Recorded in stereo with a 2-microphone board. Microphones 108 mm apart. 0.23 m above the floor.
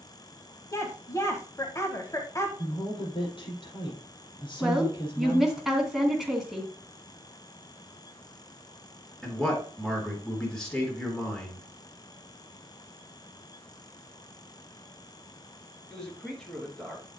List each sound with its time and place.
0.7 s a woman speaking: 30° left (ahead or behind), 1.2 m
2.6 s a woman speaking: 50° left (ahead or behind), 5.5 m
4.6 s a woman speaking: 5° right (ahead or behind), 2 m
9.2 s a man speaking: 5° left (ahead or behind), 3.5 m
15.9 s a man speaking: 5° left (ahead or behind), 3.5 m